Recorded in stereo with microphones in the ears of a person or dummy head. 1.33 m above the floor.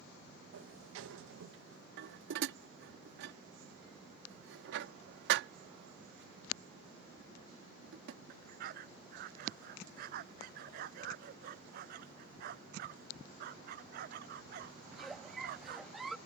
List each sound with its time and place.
0.5 s a sliding door: 75° right (ahead or behind)
2.0 s dishes clattering: 65° right (ahead or behind)
8.3 s a dog barking: 45° right (ahead or behind)
14.9 s a giggle: centre (ahead or behind)